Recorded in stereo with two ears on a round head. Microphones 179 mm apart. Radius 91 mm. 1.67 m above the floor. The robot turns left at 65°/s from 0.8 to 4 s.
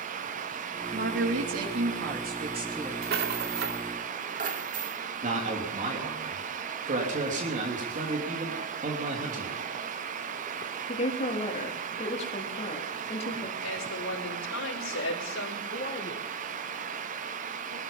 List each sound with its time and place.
0.9 s a woman speaking: 45° right, 3 m; by 2.9 s 175° right, 3 m
3.0 s a rattle: 65° right, 1.9 m; by 5.0 s 130° right, 1.9 m
5.2 s a man speaking: 40° right (ahead or behind), 3 m
10.9 s a woman speaking: 35° left (ahead or behind), 4 m
13.6 s a woman speaking: 85° left, 4.5 m
15.7 s a man speaking: 45° left (ahead or behind), 2 m